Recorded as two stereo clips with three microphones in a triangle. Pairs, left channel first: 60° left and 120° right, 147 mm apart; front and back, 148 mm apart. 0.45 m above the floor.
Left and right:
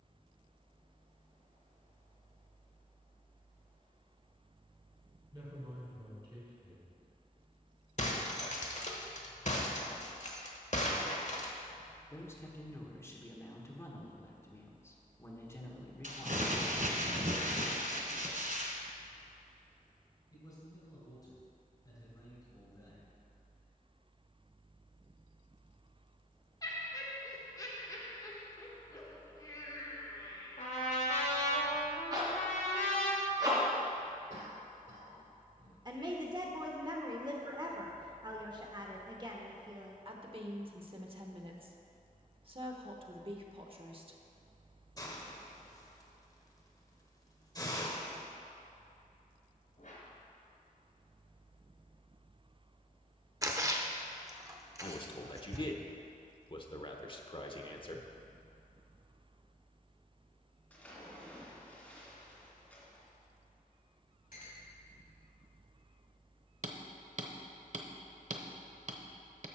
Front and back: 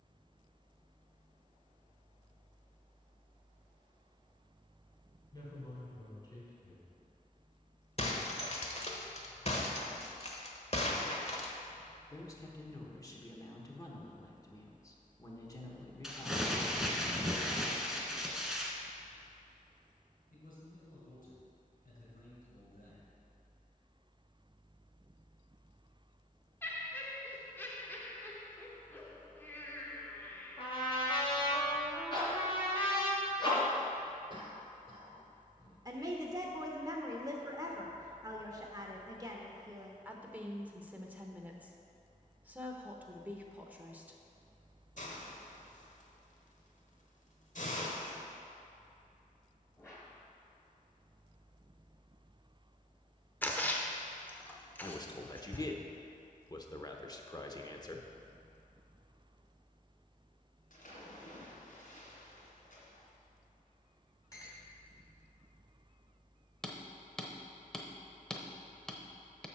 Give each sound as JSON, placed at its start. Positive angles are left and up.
{"t": 5.3, "sound": "a man speaking", "azimuth_deg": -65, "distance_m": 3.0}
{"t": 8.0, "sound": "breaking glass", "azimuth_deg": 35, "distance_m": 1.1}
{"t": 12.1, "sound": "a man speaking", "azimuth_deg": 20, "distance_m": 1.2}
{"t": 16.0, "sound": "crumpling", "azimuth_deg": -95, "distance_m": 1.2}
{"t": 20.3, "sound": "a man speaking", "azimuth_deg": 0, "distance_m": 3.5}
{"t": 26.6, "sound": "laughter", "azimuth_deg": 55, "distance_m": 1.0}
{"t": 30.6, "sound": "a trumpet", "azimuth_deg": 45, "distance_m": 2.5}
{"t": 32.1, "sound": "a zipper", "azimuth_deg": -60, "distance_m": 2.5}
{"t": 34.3, "sound": "a cough", "azimuth_deg": -135, "distance_m": 2.5}
{"t": 35.9, "sound": "a woman speaking", "azimuth_deg": -145, "distance_m": 1.0}
{"t": 40.0, "sound": "a woman speaking", "azimuth_deg": -110, "distance_m": 1.0}
{"t": 45.0, "sound": "a hiss", "azimuth_deg": 0, "distance_m": 1.3}
{"t": 49.8, "sound": "a whoosh", "azimuth_deg": 70, "distance_m": 2.0}
{"t": 53.4, "sound": "a splash", "azimuth_deg": -70, "distance_m": 0.8}
{"t": 54.8, "sound": "a man speaking", "azimuth_deg": 40, "distance_m": 0.8}
{"t": 60.7, "sound": "a splash", "azimuth_deg": -20, "distance_m": 2.5}
{"t": 64.3, "sound": "a clink", "azimuth_deg": 65, "distance_m": 2.0}
{"t": 66.6, "sound": "hammering", "azimuth_deg": -85, "distance_m": 0.8}